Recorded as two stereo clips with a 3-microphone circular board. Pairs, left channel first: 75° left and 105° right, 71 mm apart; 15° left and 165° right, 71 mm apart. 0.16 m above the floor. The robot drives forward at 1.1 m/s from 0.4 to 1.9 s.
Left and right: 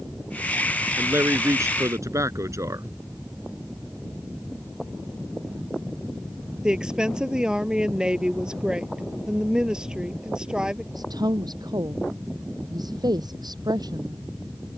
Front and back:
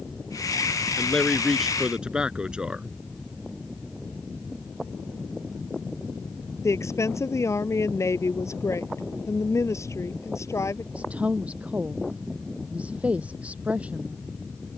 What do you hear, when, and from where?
1.0 s a man speaking: 60° right; by 2.9 s 90° right
6.6 s a woman speaking: 30° right
10.9 s a woman speaking: 95° right